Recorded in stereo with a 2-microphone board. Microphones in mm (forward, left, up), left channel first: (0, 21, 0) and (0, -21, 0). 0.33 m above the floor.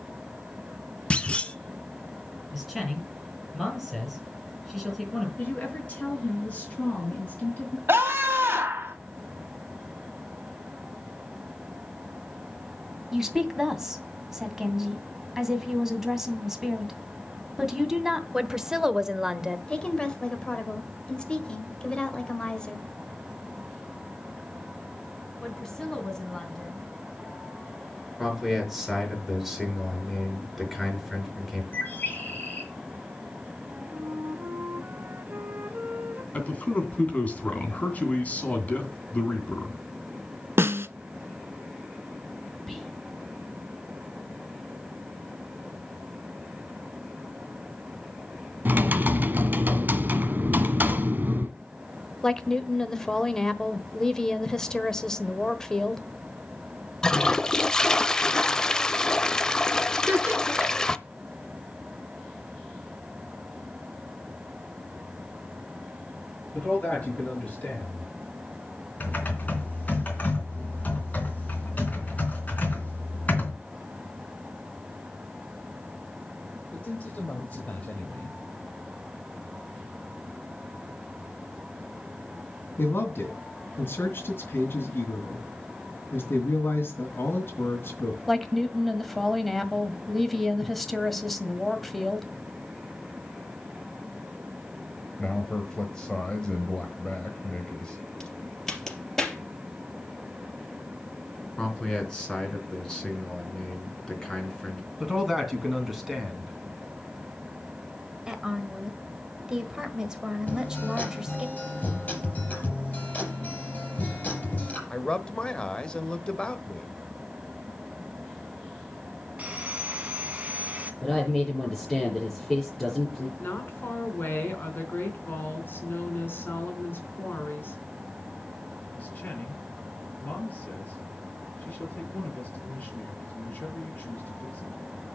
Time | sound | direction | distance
1.1 | a clunk | 25° left (ahead or behind) | 0.7 m
2.5 | a man speaking | centre (ahead or behind) | 6.5 m
5.4 | a woman speaking | 35° left (ahead or behind) | 5 m
7.9 | a scream | 55° right (ahead or behind) | 2.0 m
13.1 | a woman speaking | 10° right (ahead or behind) | 2 m
18.3 | a woman speaking | 10° right (ahead or behind) | 1.0 m
19.7 | a woman speaking | 25° left (ahead or behind) | 1.6 m
25.4 | a woman speaking | 15° left (ahead or behind) | 3 m
28.2 | a man speaking | 5° left (ahead or behind) | 6 m
31.7 | a bird | 45° left (ahead or behind) | 2.5 m
33.6 | a flute | 45° right (ahead or behind) | 1.8 m
36.3 | a man speaking | 35° left (ahead or behind) | 2.5 m
40.6 | a snare drum | 75° right (ahead or behind) | 0.5 m
42.7 | whispering | 5° left (ahead or behind) | 1.4 m
48.6 | typing on a keyboard | 50° right (ahead or behind) | 1.0 m
52.2 | a woman speaking | 15° left (ahead or behind) | 1.0 m
57.0 | a toilet flushing | 15° left (ahead or behind) | 0.6 m
60.0 | laughter | 35° right (ahead or behind) | 3 m
66.5 | a man speaking | 35° left (ahead or behind) | 6.5 m
69.0 | typing on a keyboard | 40° left (ahead or behind) | 3.5 m
76.7 | a man speaking | 35° left (ahead or behind) | 1.8 m
82.8 | a man speaking | 55° left (ahead or behind) | 2.5 m
88.3 | a woman speaking | 5° left (ahead or behind) | 1.6 m
95.2 | a man speaking | 20° left (ahead or behind) | 1.6 m
98.2 | a crack | 10° left (ahead or behind) | 3.5 m
101.6 | a man speaking | 15° left (ahead or behind) | 4 m
105.0 | a man speaking | 5° right (ahead or behind) | 3 m
108.3 | a woman speaking | 15° right (ahead or behind) | 1.8 m
110.5 | a guitar | 35° left (ahead or behind) | 6.5 m
114.9 | a man speaking | 25° left (ahead or behind) | 1.0 m
119.4 | sawing | 35° right (ahead or behind) | 1.8 m
121.0 | a woman speaking | 5° left (ahead or behind) | 5.5 m
123.4 | a woman speaking | 55° left (ahead or behind) | 3.5 m
128.9 | a man speaking | 35° left (ahead or behind) | 5.5 m